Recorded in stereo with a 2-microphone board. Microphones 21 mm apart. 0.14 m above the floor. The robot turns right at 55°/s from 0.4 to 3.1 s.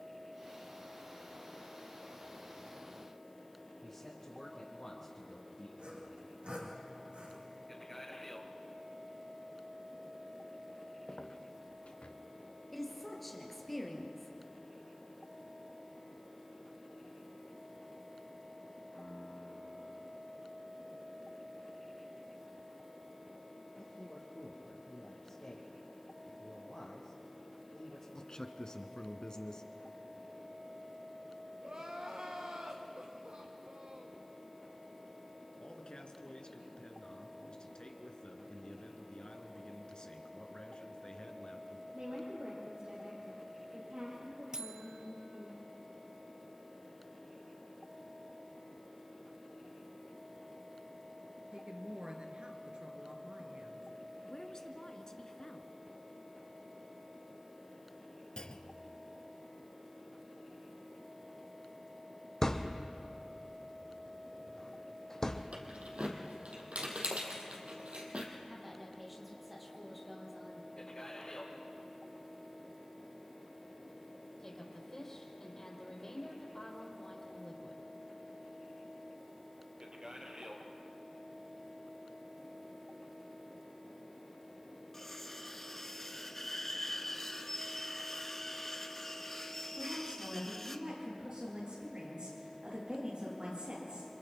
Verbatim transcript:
We set to work at once to build the beacon. Get the guy in the field. It is such an experience. I'll check this infernal business. All the castaways could depend on was to take with them in the event of the island beginning to sink what rations they had left. They went to breakfast, Director. The captain will come in the food. Taken more than half the trouble off my hands. Where was the body to be found? Perhaps, however, you might put personal experience of the fadings of my sense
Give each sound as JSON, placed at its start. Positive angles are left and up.
{"t": 3.8, "sound": "a man speaking", "side_deg": 25, "distance_m": 3.0}
{"t": 5.8, "sound": "sawing", "side_deg": -75, "distance_m": 5.5}
{"t": 7.7, "sound": "a man speaking", "side_deg": 15, "distance_m": 2.5}
{"t": 11.1, "sound": "footsteps", "side_deg": 30, "distance_m": 1.4}
{"t": 12.7, "sound": "a woman speaking", "side_deg": 5, "distance_m": 3.0}
{"t": 18.9, "sound": "a piano", "side_deg": 0, "distance_m": 7.0}
{"t": 23.8, "sound": "a man speaking", "side_deg": 40, "distance_m": 3.0}
{"t": 28.1, "sound": "a man speaking", "side_deg": 35, "distance_m": 1.4}
{"t": 31.6, "sound": "crying", "side_deg": -55, "distance_m": 3.0}
{"t": 35.6, "sound": "a man speaking", "side_deg": 45, "distance_m": 1.9}
{"t": 41.9, "sound": "a woman speaking", "side_deg": -75, "distance_m": 5.0}
{"t": 44.5, "sound": "a buzzer", "side_deg": -40, "distance_m": 0.9}
{"t": 51.5, "sound": "a woman speaking", "side_deg": -55, "distance_m": 2.0}
{"t": 54.2, "sound": "a woman speaking", "side_deg": 30, "distance_m": 1.5}
{"t": 58.4, "sound": "a clunk", "side_deg": 55, "distance_m": 0.8}
{"t": 62.4, "sound": "a thud", "side_deg": 30, "distance_m": 1.5}
{"t": 65.5, "sound": "keys jangling", "side_deg": -75, "distance_m": 3.0}
{"t": 68.5, "sound": "a woman speaking", "side_deg": 0, "distance_m": 5.0}
{"t": 70.8, "sound": "a man speaking", "side_deg": 40, "distance_m": 8.0}
{"t": 74.4, "sound": "a woman speaking", "side_deg": 25, "distance_m": 4.5}
{"t": 79.8, "sound": "a man speaking", "side_deg": -40, "distance_m": 3.5}
{"t": 84.9, "sound": "cutlery clinking", "side_deg": 15, "distance_m": 1.2}
{"t": 89.8, "sound": "a woman speaking", "side_deg": -55, "distance_m": 10.0}